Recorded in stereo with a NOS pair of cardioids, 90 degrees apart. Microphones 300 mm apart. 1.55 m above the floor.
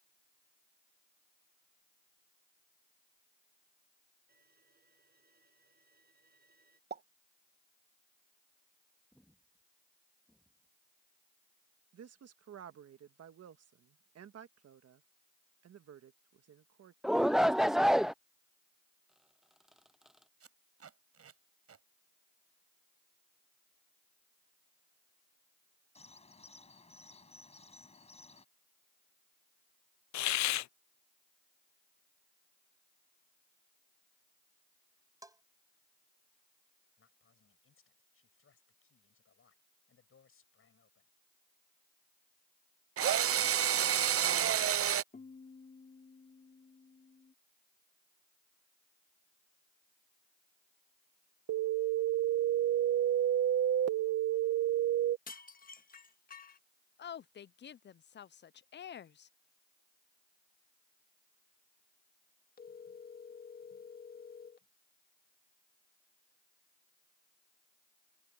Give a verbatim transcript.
This was corroborated by Wilson and by Clodagh, and the verdict was in accord. Not pausing an instant, she thrust the key into the lock, and the door sprang open. Oh, they give themselves such airs.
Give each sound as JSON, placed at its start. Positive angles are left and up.
{"t": 4.3, "sound": "a violin", "azimuth_deg": -30}
{"t": 6.9, "sound": "a pop", "azimuth_deg": -35}
{"t": 9.1, "sound": "breathing", "azimuth_deg": 0}
{"t": 11.9, "sound": "a woman speaking", "azimuth_deg": -55}
{"t": 17.0, "sound": "a shout", "azimuth_deg": 0}
{"t": 19.1, "sound": "a squeak", "azimuth_deg": 0}
{"t": 20.4, "sound": "tape being pulled", "azimuth_deg": -50}
{"t": 25.9, "sound": "a bird", "azimuth_deg": 20}
{"t": 30.1, "sound": "a hiss", "azimuth_deg": 65}
{"t": 35.2, "sound": "a bell", "azimuth_deg": -10}
{"t": 37.0, "sound": "a man speaking", "azimuth_deg": 45}
{"t": 43.0, "sound": "a drill", "azimuth_deg": -50}
{"t": 45.1, "sound": "a guitar", "azimuth_deg": 25}
{"t": 51.5, "sound": "an alarm", "azimuth_deg": -55}
{"t": 55.3, "sound": "dishes clattering", "azimuth_deg": 30}
{"t": 57.0, "sound": "a woman speaking", "azimuth_deg": 35}
{"t": 62.6, "sound": "a phone ringing", "azimuth_deg": 30}